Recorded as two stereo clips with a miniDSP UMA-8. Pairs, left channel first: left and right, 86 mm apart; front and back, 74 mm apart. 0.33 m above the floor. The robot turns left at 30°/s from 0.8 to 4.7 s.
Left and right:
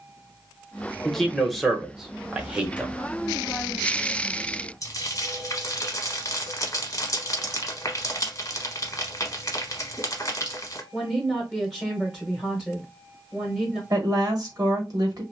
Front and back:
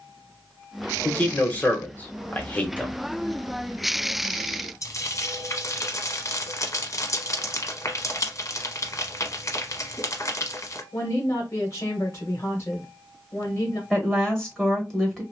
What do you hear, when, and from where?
1.1 s a man speaking: 15° left, 0.9 m; by 3.0 s 40° right, 0.9 m
4.8 s frying: 40° left, 0.8 m
10.9 s a woman speaking: 10° right, 1.3 m
13.9 s a woman speaking: 85° right, 1.3 m